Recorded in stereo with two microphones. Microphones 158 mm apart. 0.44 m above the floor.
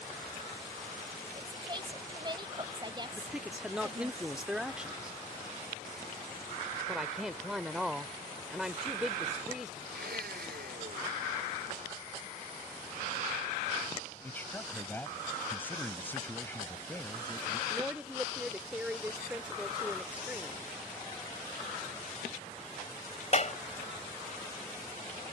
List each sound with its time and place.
1.4 s a woman speaking: 30° right (ahead or behind)
3.1 s a man speaking: 5° right (ahead or behind)
6.9 s a woman speaking: centre (ahead or behind)
9.9 s a blender: 75° right (ahead or behind)
14.2 s a man speaking: 15° left (ahead or behind)
17.7 s a woman speaking: 10° right (ahead or behind)
23.3 s a clap: 45° left (ahead or behind)